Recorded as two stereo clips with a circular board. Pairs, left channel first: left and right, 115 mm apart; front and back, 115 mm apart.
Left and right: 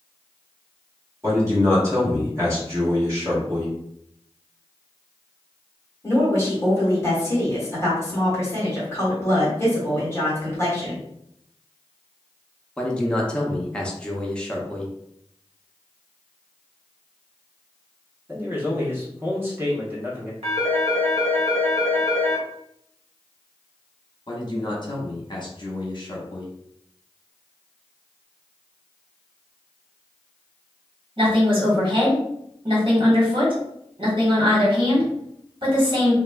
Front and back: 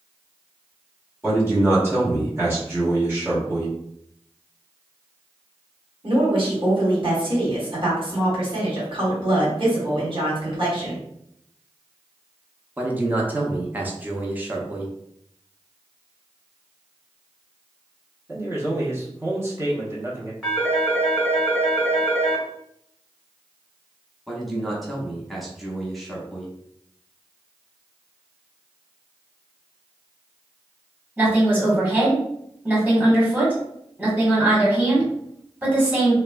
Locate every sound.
1.2 s a man speaking: 130° right, 1.4 m
6.0 s a woman speaking: 155° left, 1.3 m
12.8 s a man speaking: 150° left, 0.6 m
18.3 s a man speaking: 140° right, 0.9 m
20.4 s a phone ringing: 100° right, 1.3 m
24.3 s a man speaking: 90° left, 0.9 m
31.2 s a woman speaking: 110° right, 1.7 m